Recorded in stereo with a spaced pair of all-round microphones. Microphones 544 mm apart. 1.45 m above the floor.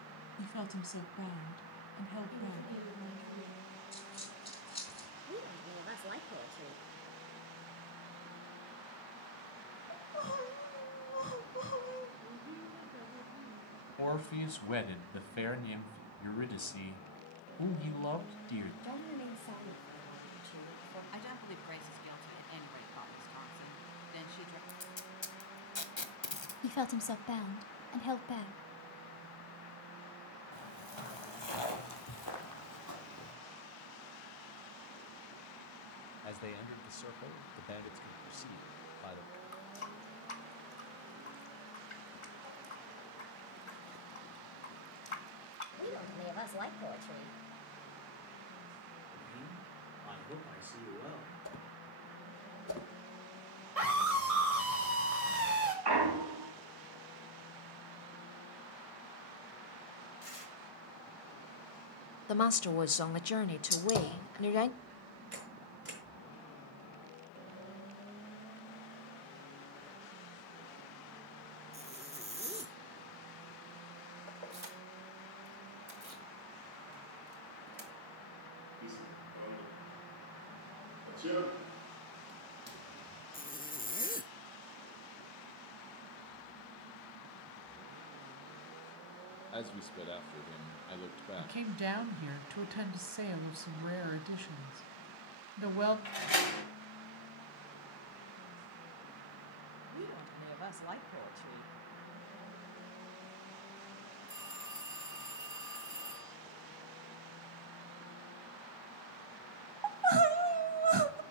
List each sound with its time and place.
0.4 s a woman speaking: 35° left (ahead or behind), 1.4 m
2.3 s a woman speaking: 45° right (ahead or behind), 5.5 m
3.9 s a dropped coin: 10° left (ahead or behind), 5 m
5.3 s a woman speaking: 20° right (ahead or behind), 1.1 m
9.9 s crying: 20° left (ahead or behind), 1.2 m
12.2 s a woman speaking: 20° right (ahead or behind), 2.5 m
14.0 s a man speaking: 55° left (ahead or behind), 1.3 m
18.8 s a woman speaking: 60° left (ahead or behind), 2.5 m
21.1 s a woman speaking: 40° left (ahead or behind), 1.1 m
24.7 s tape being pulled: 50° left (ahead or behind), 1.2 m
26.6 s a woman speaking: 50° left (ahead or behind), 0.8 m
30.5 s footsteps: 55° left (ahead or behind), 2.5 m; by 33.3 s 25° left (ahead or behind), 3 m
36.2 s a man speaking: 70° left (ahead or behind), 0.8 m
39.3 s a running tap: 60° left (ahead or behind), 1.8 m
45.8 s a woman speaking: 60° left (ahead or behind), 1.5 m
49.1 s a man speaking: 5° right (ahead or behind), 5 m
51.5 s a whoosh: 35° left (ahead or behind), 1.4 m
53.8 s a scream: 85° right, 4 m
55.9 s a clunk: 45° right (ahead or behind), 1.1 m
60.2 s tearing paper: 65° left (ahead or behind), 3.5 m
62.3 s a woman speaking: 75° left (ahead or behind), 0.7 m
63.7 s a gunshot: 75° left (ahead or behind), 1.1 m
65.3 s a camera shutter: 70° right (ahead or behind), 5.5 m
71.7 s a zipper: 10° right (ahead or behind), 1.2 m
74.3 s keys jangling: 55° right (ahead or behind), 2.5 m
78.8 s running footsteps: 40° right (ahead or behind), 2 m; by 83.2 s 15° right (ahead or behind), 3.5 m
83.3 s a zipper: 15° left (ahead or behind), 0.6 m
89.5 s a man speaking: 10° left (ahead or behind), 1.1 m
91.4 s a woman speaking: 45° right (ahead or behind), 1.2 m
96.0 s a door slam: 55° left (ahead or behind), 3 m
99.9 s a woman speaking: 40° right (ahead or behind), 1.1 m
104.3 s a phone ringing: 85° left, 5.5 m
109.8 s crying: 45° right (ahead or behind), 0.9 m